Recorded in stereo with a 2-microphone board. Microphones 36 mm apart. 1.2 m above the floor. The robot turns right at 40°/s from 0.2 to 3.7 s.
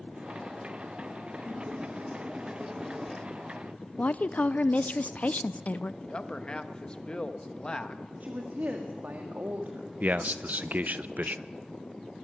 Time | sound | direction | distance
1.4 | a splash | 75° right | 1.2 m
4.0 | a woman speaking | 45° left (ahead or behind) | 0.5 m
6.0 | a man speaking | 30° left (ahead or behind) | 1.1 m
8.2 | a woman speaking | 55° right (ahead or behind) | 1.7 m
10.0 | a man speaking | 50° right (ahead or behind) | 0.7 m